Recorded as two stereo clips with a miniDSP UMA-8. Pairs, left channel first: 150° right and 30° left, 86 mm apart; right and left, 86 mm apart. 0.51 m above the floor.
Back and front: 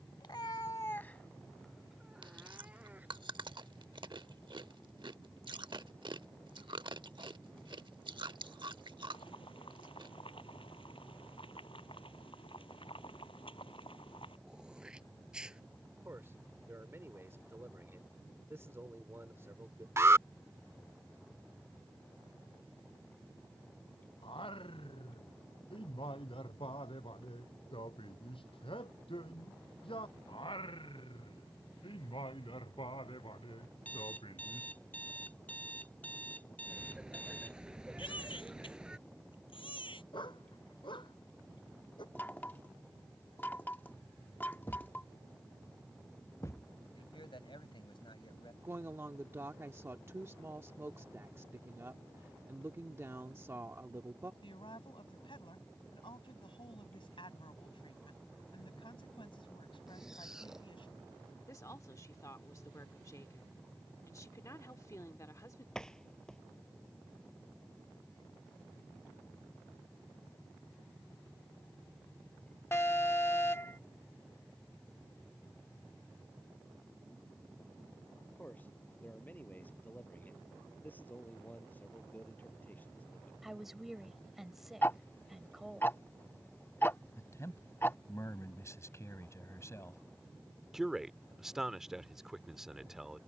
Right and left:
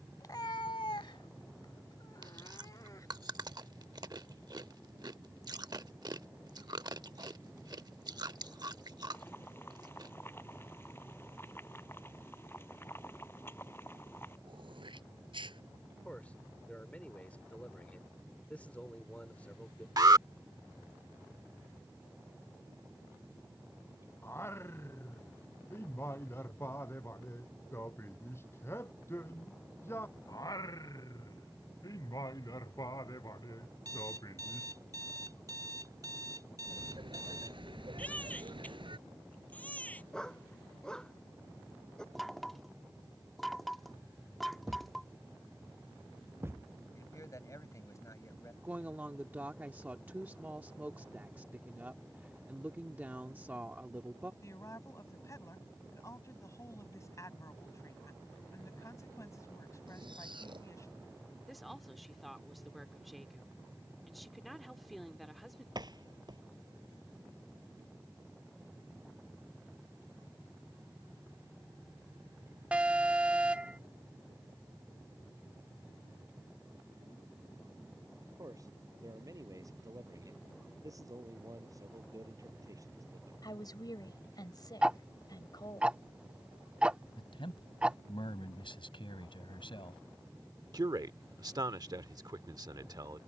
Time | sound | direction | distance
0.2 | a cat meowing | 135° right | ?
2.2 | chewing | 50° left | ?
9.1 | boiling | 155° right | ?
14.5 | throat clearing | 110° left | ?
16.1 | a man speaking | 20° right | ?
20.0 | an alarm | 75° left | ?
24.2 | singing | 150° right | ?
30.3 | singing | 135° right | ?
33.9 | an alarm clock | 140° left | ?
36.7 | laughter | 110° left | ?
38.0 | a baby crying | 165° right | ?
40.1 | a dog barking | 170° right | ?
42.1 | knocking | 175° right | ?
44.7 | a thud | 155° left | ?
46.9 | a man speaking | 140° right | ?
48.6 | a woman speaking | 40° left | ?
54.4 | a woman speaking | 145° right | ?
59.9 | a squeak | 115° left | ?
61.5 | a woman speaking | straight behind | ?
65.8 | a door slam | 125° left | ?
72.7 | an alarm | 160° left | ?
78.4 | a man speaking | 140° left | ?
83.4 | a woman speaking | 55° right | ?
84.8 | ticking | 160° left | ?
87.2 | a man speaking | 95° right | ?
90.7 | a man speaking | 115° left | ?